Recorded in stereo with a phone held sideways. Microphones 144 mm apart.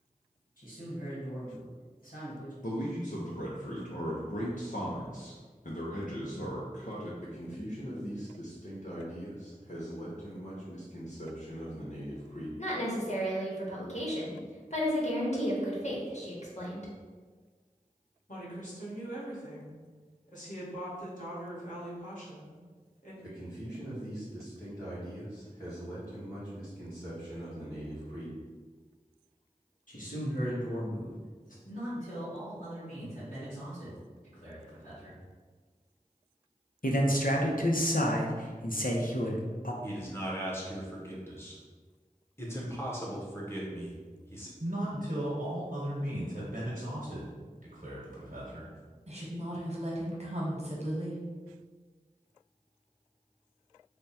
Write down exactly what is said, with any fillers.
The leaves of the breadfruit are of great size, and their edges are cut at. The confusion of these distinct ideas has led to much misconception of the native Greek. Not necessarily for publication, but as a guarantee of good faith, she explained. The confusion of these distinct ideas has led to much misconception of the native Greek. She soon heard Thor move. Not until all other means have been exhausted, declared the professor. He then strided to his side and said he would... He does not ask your forgiveness. It's impossible to forgive me. He's... Not until all other means have been exhausted, declared the professor. I should not have let him come, said Lily.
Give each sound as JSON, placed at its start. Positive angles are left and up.
{"t": 0.6, "sound": "a man speaking", "side_deg": 70, "distance_m": 1.6}
{"t": 2.6, "sound": "a man speaking", "side_deg": 65, "distance_m": 0.5}
{"t": 7.2, "sound": "a man speaking", "side_deg": 60, "distance_m": 0.8}
{"t": 12.6, "sound": "a woman speaking", "side_deg": 50, "distance_m": 0.9}
{"t": 18.3, "sound": "a woman speaking", "side_deg": 60, "distance_m": 1.5}
{"t": 23.2, "sound": "a man speaking", "side_deg": 20, "distance_m": 1.9}
{"t": 29.9, "sound": "a man speaking", "side_deg": 65, "distance_m": 0.9}
{"t": 31.6, "sound": "a man speaking", "side_deg": 60, "distance_m": 1.7}
{"t": 36.8, "sound": "a man speaking", "side_deg": 70, "distance_m": 0.6}
{"t": 39.8, "sound": "a man speaking", "side_deg": 15, "distance_m": 0.9}
{"t": 44.6, "sound": "a man speaking", "side_deg": -65, "distance_m": 0.9}
{"t": 49.1, "sound": "a woman speaking", "side_deg": -50, "distance_m": 0.7}